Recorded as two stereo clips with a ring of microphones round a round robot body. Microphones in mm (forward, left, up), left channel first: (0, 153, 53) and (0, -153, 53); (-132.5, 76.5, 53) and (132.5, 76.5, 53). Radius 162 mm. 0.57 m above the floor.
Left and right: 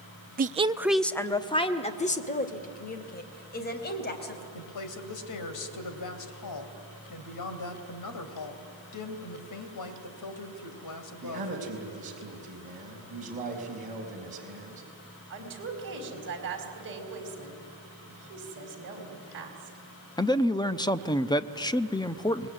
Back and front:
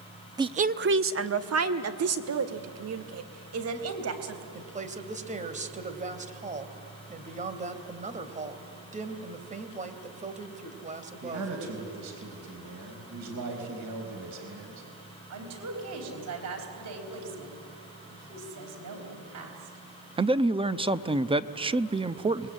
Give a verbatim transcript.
The increase and refinement of this ability to communicate is an index of... In place of the stairs stood a vast hall, and beyond that another hall, dim in the faint light that filtered through the glass above. The attitude of the skeleton man, whose life he held in his hands. On two occasions I've asked the day wasted. He says no in the past. And then he learned something that should be important.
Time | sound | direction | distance
0.4 | a woman speaking | 60° right | 0.7 m
4.5 | a woman speaking | 65° left | 2.5 m
11.2 | a man speaking | 25° right | 3.5 m
15.3 | a woman speaking | 35° right | 4 m
20.2 | a man speaking | 35° left | 0.7 m